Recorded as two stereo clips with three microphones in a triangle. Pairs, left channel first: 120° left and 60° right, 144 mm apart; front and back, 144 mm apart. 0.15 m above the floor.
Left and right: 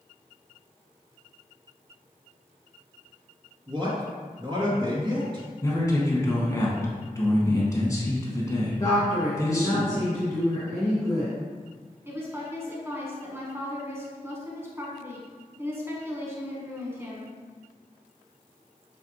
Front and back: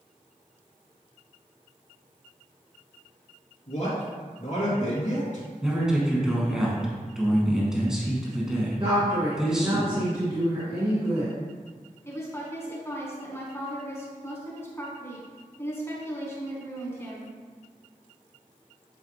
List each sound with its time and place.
3.7 s a man speaking: 10° right, 2 m
5.6 s a man speaking: 100° left, 1.4 m
8.8 s a woman speaking: 170° left, 2.0 m
12.1 s a woman speaking: 30° right, 1.3 m